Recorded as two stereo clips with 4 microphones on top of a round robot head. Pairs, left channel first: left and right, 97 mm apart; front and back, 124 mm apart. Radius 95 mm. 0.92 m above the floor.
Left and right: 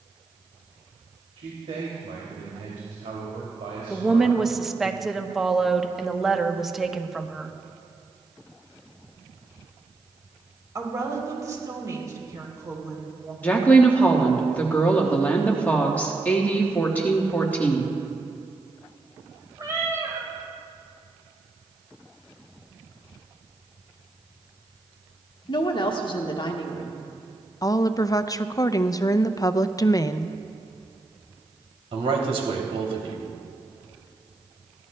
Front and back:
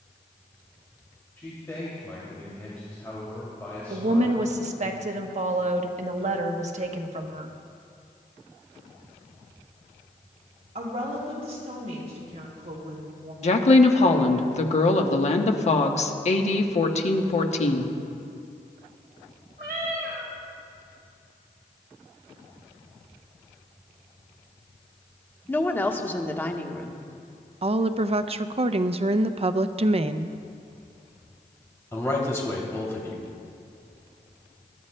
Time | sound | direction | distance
1.4 | a man speaking | 75° right | 2.5 m
3.9 | a woman speaking | 175° right | 1.0 m
10.8 | a woman speaking | 145° right | 3 m
13.4 | a woman speaking | 15° left | 1.2 m
19.6 | a cat meowing | 145° right | 2.5 m
25.5 | a woman speaking | 70° left | 1.2 m
27.6 | a woman speaking | 145° left | 0.6 m
31.9 | a man speaking | 70° right | 2.5 m